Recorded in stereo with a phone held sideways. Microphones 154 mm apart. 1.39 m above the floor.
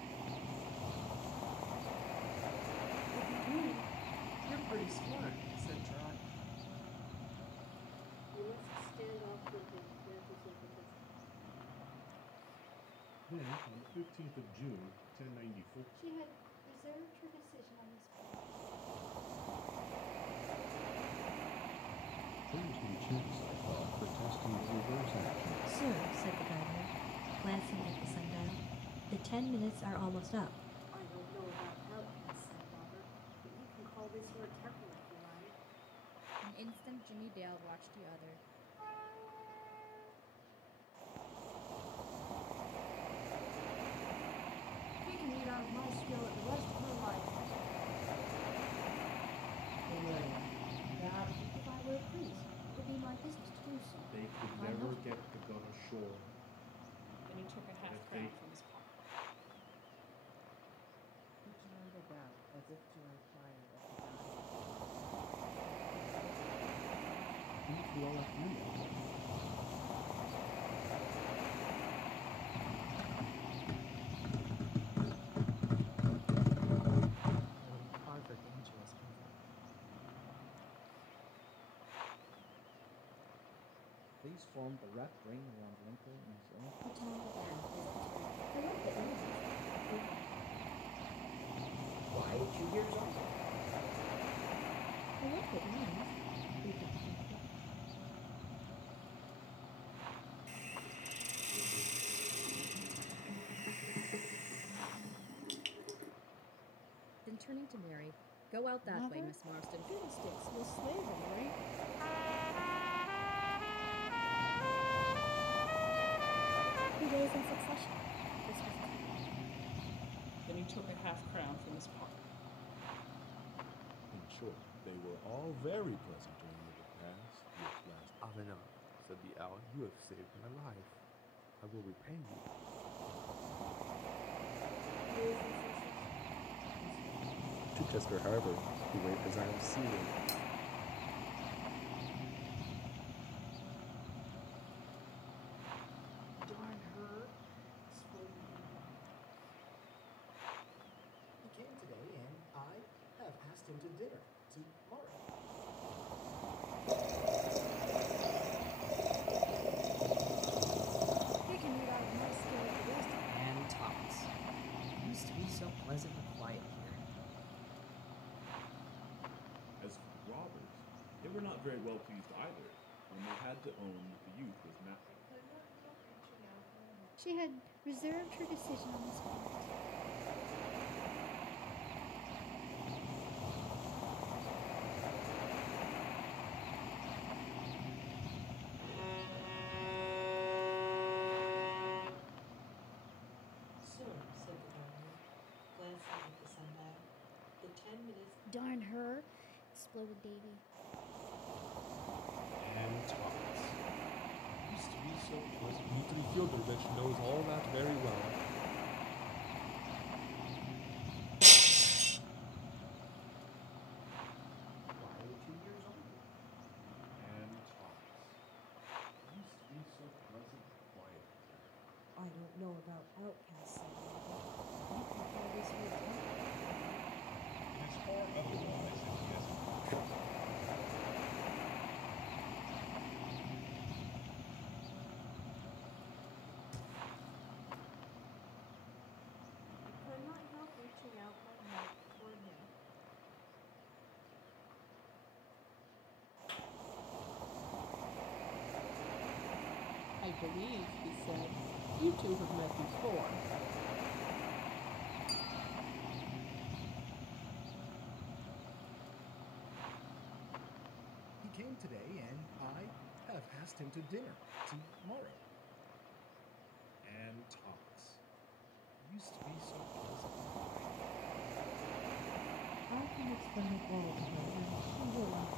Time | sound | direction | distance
3.1 | a woman speaking | 20° left (ahead or behind) | 4 m
8.3 | a woman speaking | 60° left (ahead or behind) | 6.5 m
13.3 | a man speaking | 90° left | 1.5 m
15.9 | a woman speaking | 55° left (ahead or behind) | 5 m
22.5 | a man speaking | 40° left (ahead or behind) | 1.3 m
25.7 | a woman speaking | centre (ahead or behind) | 2.0 m
30.9 | a woman speaking | 10° right (ahead or behind) | 5 m
36.4 | a woman speaking | 70° right (ahead or behind) | 1.0 m
38.8 | a flute | 20° right (ahead or behind) | 6 m
45.1 | a woman speaking | 5° right (ahead or behind) | 3 m
49.9 | a woman speaking | 80° right | 9 m
51.5 | a woman speaking | 25° right (ahead or behind) | 4 m
54.1 | a man speaking | 75° right (ahead or behind) | 1.9 m
57.3 | a woman speaking | 45° right (ahead or behind) | 2.5 m
61.5 | a woman speaking | 15° left (ahead or behind) | 2 m
67.7 | a man speaking | 60° left (ahead or behind) | 1.5 m
72.5 | cutlery clinking | 20° left (ahead or behind) | 0.6 m
77.6 | a woman speaking | 30° right (ahead or behind) | 1.3 m
84.2 | a man speaking | 80° right | 1.2 m
86.8 | a woman speaking | 30° right (ahead or behind) | 9.5 m
88.5 | a woman speaking | 75° left (ahead or behind) | 4 m
92.1 | a man speaking | 75° right (ahead or behind) | 6.5 m
95.2 | a woman speaking | 60° left (ahead or behind) | 0.9 m
100.5 | a hiss | 50° right (ahead or behind) | 1.1 m
107.3 | a woman speaking | 85° right | 0.9 m
108.8 | a woman speaking | 50° left (ahead or behind) | 0.8 m
112.0 | a trumpet | 5° left (ahead or behind) | 0.6 m
117.0 | a woman speaking | 30° right (ahead or behind) | 0.6 m
120.5 | a woman speaking | 45° left (ahead or behind) | 2 m
124.1 | a man speaking | 35° left (ahead or behind) | 1.0 m
128.2 | a man speaking | 10° right (ahead or behind) | 0.7 m
135.0 | a woman speaking | 60° right (ahead or behind) | 8 m
137.8 | a man speaking | 15° left (ahead or behind) | 0.9 m
140.3 | cutlery clinking | 15° left (ahead or behind) | 1.2 m
146.4 | a woman speaking | 5° right (ahead or behind) | 4 m
151.4 | a man speaking | 30° left (ahead or behind) | 5.5 m
156.9 | boiling | 20° right (ahead or behind) | 2 m
161.5 | a woman speaking | 55° right (ahead or behind) | 0.6 m
163.3 | a man speaking | 20° right (ahead or behind) | 1.6 m
169.8 | a man speaking | 80° right | 1.7 m
175.1 | a woman speaking | 70° right (ahead or behind) | 5.5 m
177.2 | a woman speaking | 70° right (ahead or behind) | 1.1 m
188.8 | a violin | 20° right (ahead or behind) | 4 m
193.8 | a woman speaking | 40° right (ahead or behind) | 5.5 m
198.4 | a woman speaking | 55° left (ahead or behind) | 0.7 m
202.6 | a man speaking | 45° left (ahead or behind) | 4.5 m
205.9 | a man speaking | 35° right (ahead or behind) | 1.2 m
211.4 | breaking glass | 50° right (ahead or behind) | 0.7 m
215.0 | a man speaking | 40° right (ahead or behind) | 9 m
217.2 | a man speaking | 10° right (ahead or behind) | 2.5 m
222.2 | a woman speaking | 45° right (ahead or behind) | 2 m
227.7 | a man speaking | 65° left (ahead or behind) | 6 m
229.8 | a thud | 70° right (ahead or behind) | 3.5 m
236.5 | a crack | 70° right (ahead or behind) | 9 m
239.8 | a woman speaking | 20° left (ahead or behind) | 4 m
246.5 | a clap | 30° left (ahead or behind) | 2.5 m
250.2 | a woman speaking | 35° right (ahead or behind) | 1.2 m
255.3 | a bell | 80° right | 9 m
261.4 | a man speaking | 85° right | 1.1 m
267.0 | a man speaking | 85° left | 1.8 m
272.9 | a woman speaking | 60° right (ahead or behind) | 1.6 m